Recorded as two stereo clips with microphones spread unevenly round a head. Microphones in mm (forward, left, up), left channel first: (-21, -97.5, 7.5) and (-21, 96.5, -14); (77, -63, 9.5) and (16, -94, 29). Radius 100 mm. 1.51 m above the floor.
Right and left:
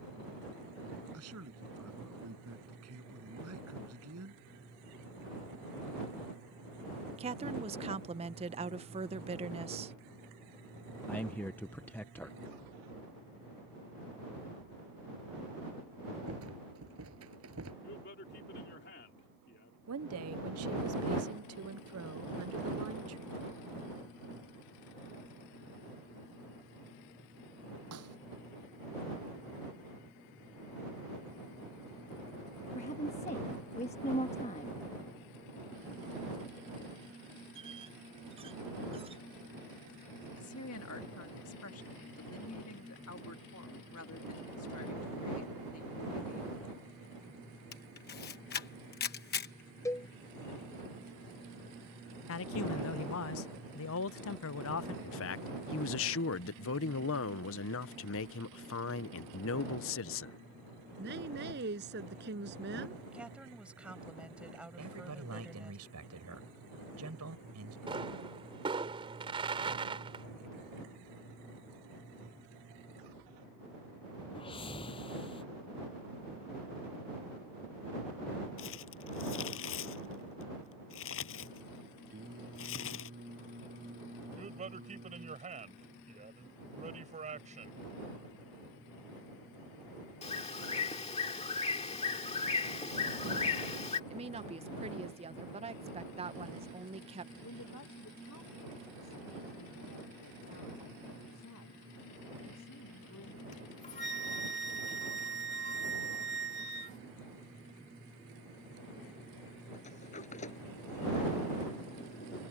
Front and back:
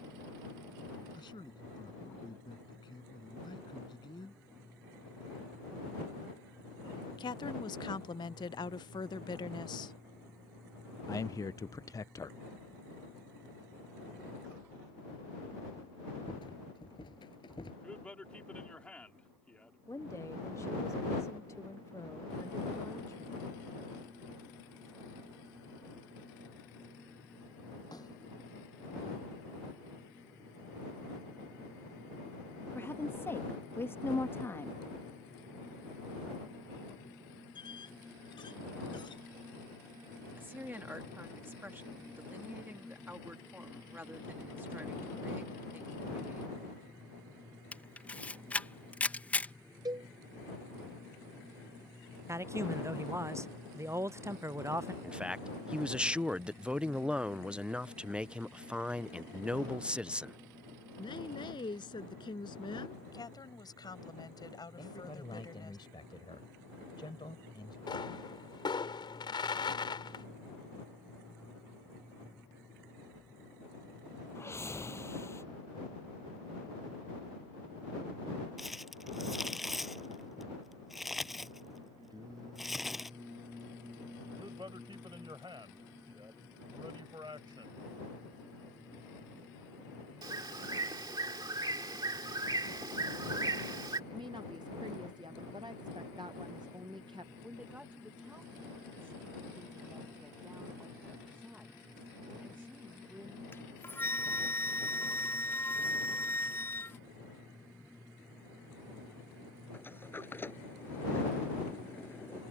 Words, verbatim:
I surely can find a way back to camp when the light comes again. Catherine was complimented out of further bitterness. I am here to protect her. You'd better keep it in your hand, he added. One day, when she was pacing to and fro under the lime tree, for heaven's sake, waste no more time. Assyrian art found expression delineating the outward form rather than striving to create the thinking idea. Catechumen though he was, the old temper would often... In fact, he was assured that voting alone was enough to make him a fine and noble citizen. Nay, nay, said the king's man. Catherine was complimented out of further bitterness. Everybody liked and respected her. Gentle and... Keep it in your hand, he added, ready for action. It may not be as pretty as the other, but I expect that one is only kept when they got to the top.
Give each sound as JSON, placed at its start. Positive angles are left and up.
{"t": 1.1, "sound": "a man speaking", "azimuth_deg": 70}
{"t": 7.2, "sound": "a woman speaking", "azimuth_deg": 30}
{"t": 11.1, "sound": "a man speaking", "azimuth_deg": -15}
{"t": 16.3, "sound": "a rattle", "azimuth_deg": 65}
{"t": 17.8, "sound": "a man speaking", "azimuth_deg": -50}
{"t": 19.9, "sound": "a woman speaking", "azimuth_deg": 90}
{"t": 27.9, "sound": "a snare drum", "azimuth_deg": 90}
{"t": 32.8, "sound": "a woman speaking", "azimuth_deg": -30}
{"t": 37.5, "sound": "a squeak", "azimuth_deg": 25}
{"t": 40.4, "sound": "a woman speaking", "azimuth_deg": -95}
{"t": 47.7, "sound": "a camera shutter", "azimuth_deg": -45}
{"t": 49.9, "sound": "a cowbell", "azimuth_deg": -165}
{"t": 52.3, "sound": "a man speaking", "azimuth_deg": -95}
{"t": 55.0, "sound": "a man speaking", "azimuth_deg": -85}
{"t": 61.0, "sound": "a woman speaking", "azimuth_deg": 50}
{"t": 63.1, "sound": "a woman speaking", "azimuth_deg": 5}
{"t": 64.8, "sound": "a man speaking", "azimuth_deg": 75}
{"t": 67.9, "sound": "a pop", "azimuth_deg": 20}
{"t": 74.3, "sound": "a whoosh", "azimuth_deg": -25}
{"t": 78.6, "sound": "crumpling", "azimuth_deg": -70}
{"t": 82.1, "sound": "singing", "azimuth_deg": 140}
{"t": 84.4, "sound": "a man speaking", "azimuth_deg": 145}
{"t": 90.2, "sound": "a bird", "azimuth_deg": -145}
{"t": 94.1, "sound": "a woman speaking", "azimuth_deg": 150}
{"t": 97.4, "sound": "a woman speaking", "azimuth_deg": -85}
{"t": 103.5, "sound": "a flute", "azimuth_deg": -30}
{"t": 109.7, "sound": "a sliding door", "azimuth_deg": -35}